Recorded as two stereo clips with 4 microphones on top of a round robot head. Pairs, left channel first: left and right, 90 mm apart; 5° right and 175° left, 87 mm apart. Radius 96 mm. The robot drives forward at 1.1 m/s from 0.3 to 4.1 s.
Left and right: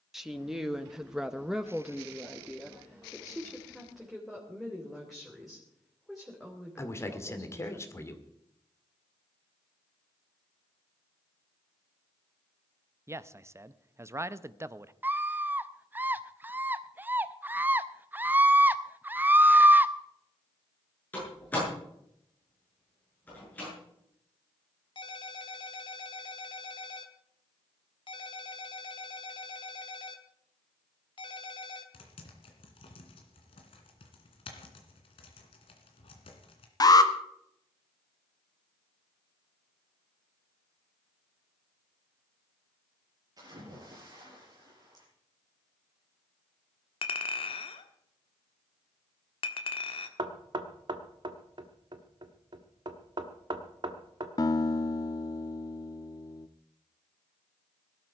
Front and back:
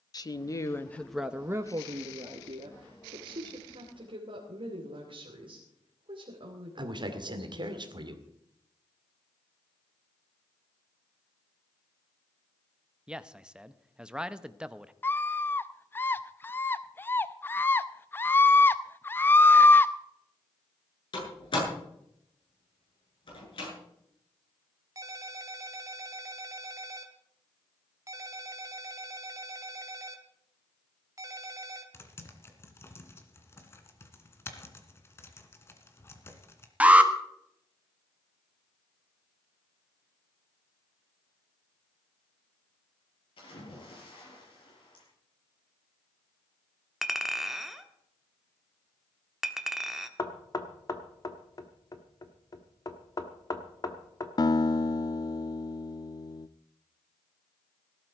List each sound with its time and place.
0.1 s a woman speaking: 5° right, 1.3 m; by 7.8 s straight behind, 3.5 m
6.8 s a man speaking: 150° left, 2 m
13.1 s a man speaking: 115° right, 0.8 m
15.0 s a scream: 40° right, 0.6 m
21.1 s a door slam: 15° left, 9 m
24.9 s a ringtone: 125° left, 1.8 m
31.9 s typing on a keyboard: 55° left, 2.5 m
36.8 s an alarm: 105° left, 1.7 m
43.4 s a splash: 35° right, 6.5 m
47.0 s a clink: 90° left, 1.5 m
50.2 s knocking: 55° right, 1.3 m
54.4 s a guitar: 40° left, 0.7 m